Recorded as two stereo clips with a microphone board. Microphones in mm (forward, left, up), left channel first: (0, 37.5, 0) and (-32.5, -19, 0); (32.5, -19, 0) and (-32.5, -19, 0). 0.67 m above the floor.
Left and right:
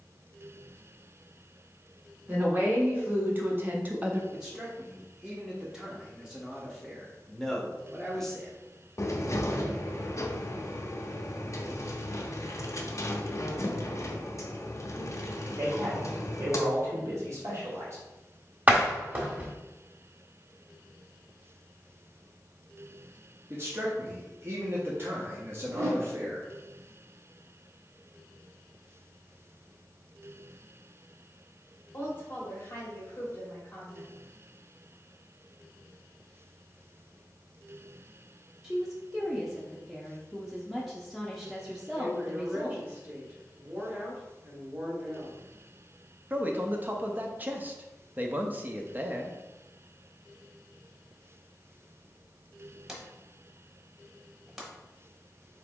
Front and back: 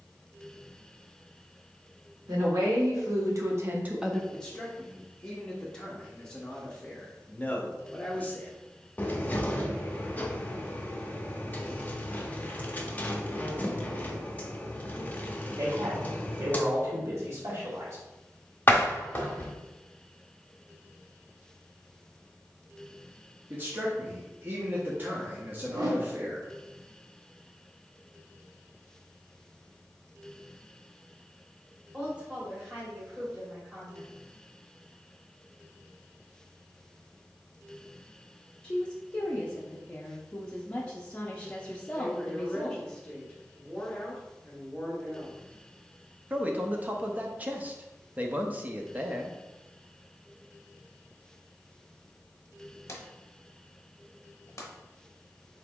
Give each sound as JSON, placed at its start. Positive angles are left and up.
{"t": 2.3, "sound": "a woman speaking", "azimuth_deg": 180, "distance_m": 1.5}
{"t": 4.3, "sound": "a man speaking", "azimuth_deg": -55, "distance_m": 0.8}
{"t": 7.3, "sound": "a man speaking", "azimuth_deg": -15, "distance_m": 0.8}
{"t": 9.0, "sound": "a cupboard door", "azimuth_deg": 55, "distance_m": 0.6}
{"t": 15.6, "sound": "a man speaking", "azimuth_deg": -150, "distance_m": 2.0}
{"t": 18.7, "sound": "a door slam", "azimuth_deg": -60, "distance_m": 1.2}
{"t": 23.5, "sound": "a man speaking", "azimuth_deg": -140, "distance_m": 0.9}
{"t": 25.6, "sound": "a whoosh", "azimuth_deg": -165, "distance_m": 1.0}
{"t": 31.9, "sound": "a woman speaking", "azimuth_deg": 115, "distance_m": 2.0}
{"t": 38.6, "sound": "a woman speaking", "azimuth_deg": -35, "distance_m": 0.6}
{"t": 41.9, "sound": "a woman speaking", "azimuth_deg": -70, "distance_m": 1.4}
{"t": 46.3, "sound": "a man speaking", "azimuth_deg": -145, "distance_m": 0.5}
{"t": 52.9, "sound": "a drawer", "azimuth_deg": -40, "distance_m": 0.9}